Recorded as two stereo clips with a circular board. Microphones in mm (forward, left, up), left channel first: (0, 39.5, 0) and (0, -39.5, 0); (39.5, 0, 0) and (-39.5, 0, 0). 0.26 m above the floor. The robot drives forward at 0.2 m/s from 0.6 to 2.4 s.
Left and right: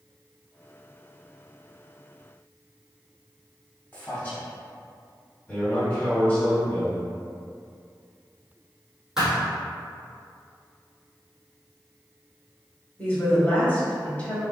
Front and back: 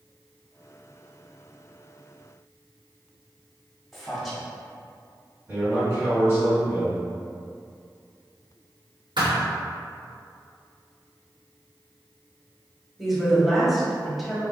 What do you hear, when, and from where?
3.9 s a man speaking: 85° left, 1.5 m
5.5 s a man speaking: 145° left, 1.8 m
9.2 s a thud: 170° right, 1.5 m
13.0 s a woman speaking: 95° left, 0.9 m